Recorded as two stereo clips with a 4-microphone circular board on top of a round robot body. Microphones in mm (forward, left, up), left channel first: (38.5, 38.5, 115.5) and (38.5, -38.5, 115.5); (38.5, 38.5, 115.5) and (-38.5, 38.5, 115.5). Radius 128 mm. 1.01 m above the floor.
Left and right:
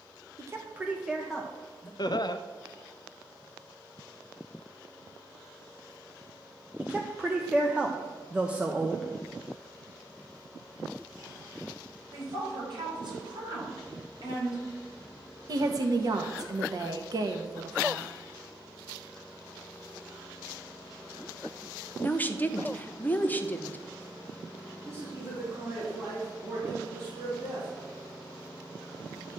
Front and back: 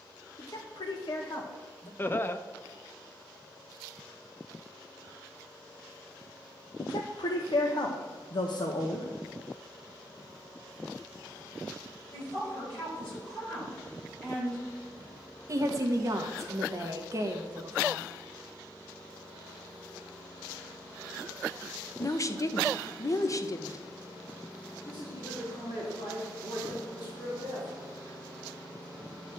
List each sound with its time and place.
0.4 s a woman speaking: 45° right, 1.3 m; by 1.9 s 10° left, 2 m
2.0 s laughter: 60° left, 0.9 m
6.8 s a woman speaking: 15° right, 1.0 m
12.1 s a woman speaking: 65° right, 5 m
15.5 s a woman speaking: 130° right, 1.1 m
22.0 s a woman speaking: 30° left, 1.0 m
24.9 s a man speaking: 35° right, 3.5 m